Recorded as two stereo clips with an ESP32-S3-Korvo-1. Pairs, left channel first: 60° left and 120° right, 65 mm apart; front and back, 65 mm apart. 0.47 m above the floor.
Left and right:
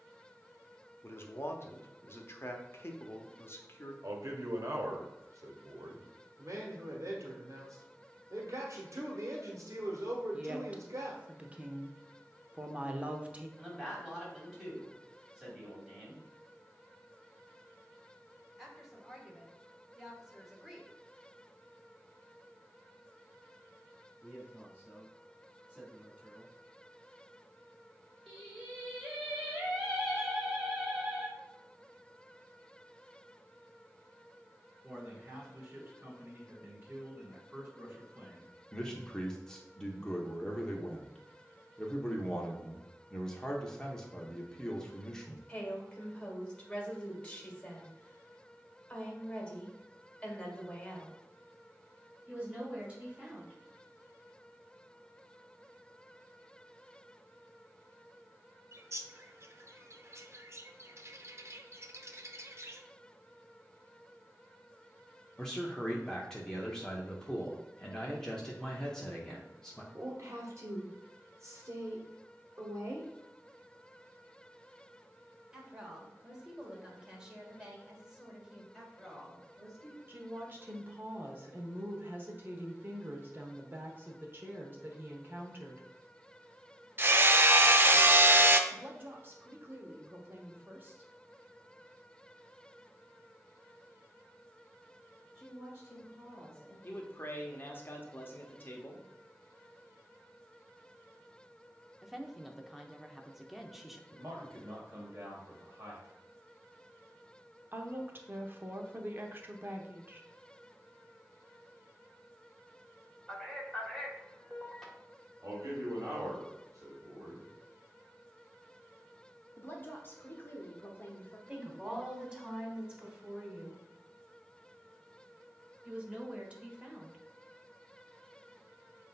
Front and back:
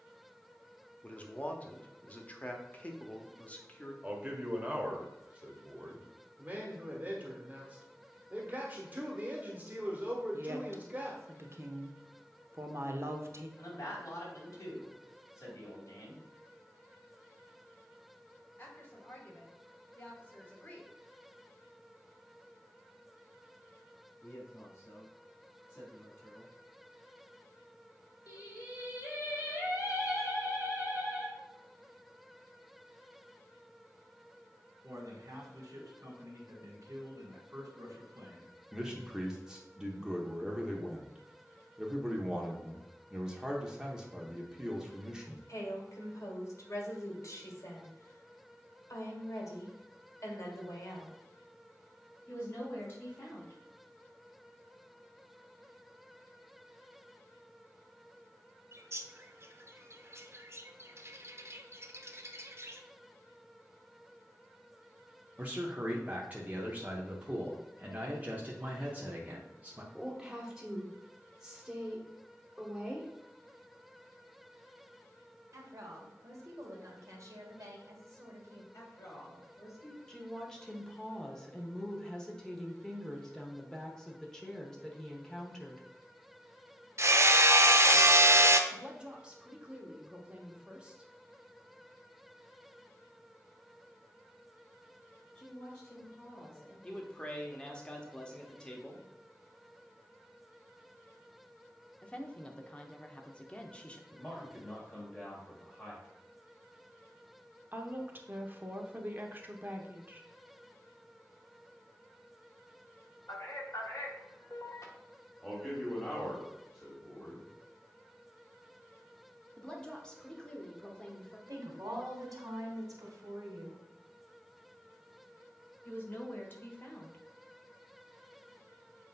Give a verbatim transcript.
What is wanted is a trap capable of security. I'll give you an hour, said Ford. The man who had entered announced, they've captured two of the engine stealers over at yeah, Julian's Gap, said the king. For my love to... And a bad lot of them too, said the old dame. After some argument, the officers agreed. We have thought so, said the little turtle. More than half the ship's company had been killed in that first rush of flame. Mission priests did good wherever they went. Everybody wanted them, and it was hard to satisfy the appeals for mission. Pale, composed, resolute, she said, I am ready, and led the way out. He was nowhere to be found. Mercer hurried back to the other side of the pool, and I adjusted my headset again. Smi- Won't have to stay away? After all, most people live on the cashier of the bank as a sort of human. After all, most people... She watched him pause and move hesitating fingers down the backs of the chairs that he encountered. Blood drops pretty clearly proclaiming first. She watched him pause and... He would pray and ask God's blessing at the table. If anything of the kind ever happens again, she should... Martin could not come down from the height. I looked, therefore, for the extra baggage. I'm hit, I'm hit! I'll give you an hour, said Ford. The blood drops pretty clearly proclaiming for... Think of all the time that's before you. He was nowhere to be found.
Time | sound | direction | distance
1.0 | a man speaking | 55° left | 0.9 m
4.0 | a man speaking | 115° right | 1.4 m
6.4 | a man speaking | 125° right | 1.3 m
10.3 | a woman speaking | straight behind | 0.9 m
13.6 | a man speaking | 40° right | 2.5 m
18.6 | a woman speaking | 40° right | 1.5 m
24.2 | a man speaking | 45° right | 2.5 m
28.3 | singing | 35° right | 2.5 m
34.8 | a man speaking | 170° right | 1.9 m
38.7 | a man speaking | 120° left | 0.9 m
45.5 | a woman speaking | 10° right | 1.7 m
52.3 | a woman speaking | 50° right | 2.5 m
58.7 | a bird | 150° right | 0.6 m
65.4 | a man speaking | 135° left | 0.8 m
69.9 | a woman speaking | 95° right | 1.4 m
75.5 | a woman speaking | 165° left | 1.5 m
78.7 | a woman speaking | 35° right | 2.5 m
80.1 | a woman speaking | 80° right | 1.1 m
87.0 | hammering | 160° right | 0.5 m
88.7 | a woman speaking | 120° right | 1.3 m
95.3 | a woman speaking | 55° right | 3 m
96.8 | a man speaking | 65° left | 1.0 m
102.0 | a woman speaking | 35° right | 0.7 m
104.1 | a man speaking | 65° right | 1.5 m
107.7 | a woman speaking | 150° right | 0.8 m
113.3 | a man speaking | 25° right | 1.8 m
115.4 | a man speaking | 70° right | 1.8 m
119.6 | a woman speaking | 65° left | 1.2 m
121.5 | a woman speaking | 170° left | 2 m
125.8 | a woman speaking | 55° right | 1.2 m